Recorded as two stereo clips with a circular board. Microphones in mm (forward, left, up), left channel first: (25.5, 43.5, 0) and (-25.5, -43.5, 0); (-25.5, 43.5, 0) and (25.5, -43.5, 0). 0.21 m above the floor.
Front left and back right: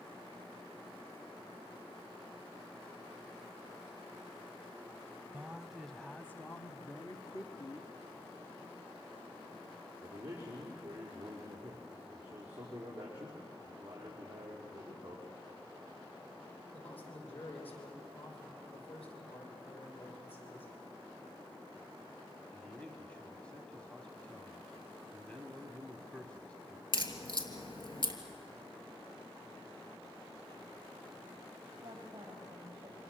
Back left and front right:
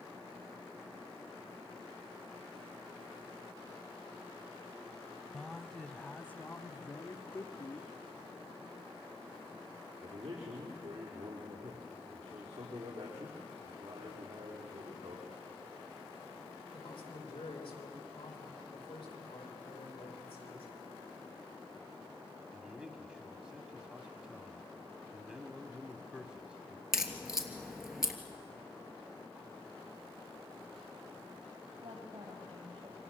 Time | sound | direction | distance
5.3 | a man speaking | 150° right | 1.0 m
10.0 | a man speaking | 45° right | 5.5 m
16.7 | a man speaking | 80° left | 9.5 m
22.5 | a man speaking | 5° left | 1.5 m
26.9 | a crack | 25° left | 3 m
31.8 | a woman speaking | 65° right | 5 m